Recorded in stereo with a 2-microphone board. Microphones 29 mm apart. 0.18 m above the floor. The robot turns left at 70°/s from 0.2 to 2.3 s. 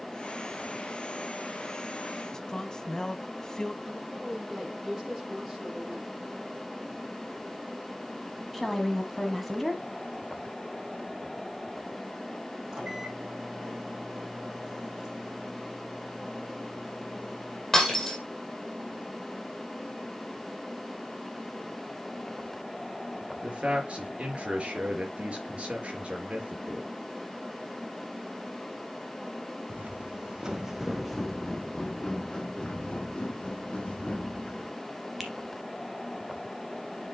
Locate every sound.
2.3 s a man speaking: 20° left (ahead or behind), 1.0 m
3.9 s a woman speaking: 20° right (ahead or behind), 6 m
8.5 s a woman speaking: centre (ahead or behind), 1.1 m
12.7 s a microwave: 25° right (ahead or behind), 7 m
17.7 s breaking glass: 5° left (ahead or behind), 4 m
23.4 s a man speaking: 45° right (ahead or behind), 3.5 m
29.7 s footsteps: 55° right (ahead or behind), 0.7 m; by 34.7 s 45° left (ahead or behind), 2.5 m
35.2 s a finger snap: 10° right (ahead or behind), 1.9 m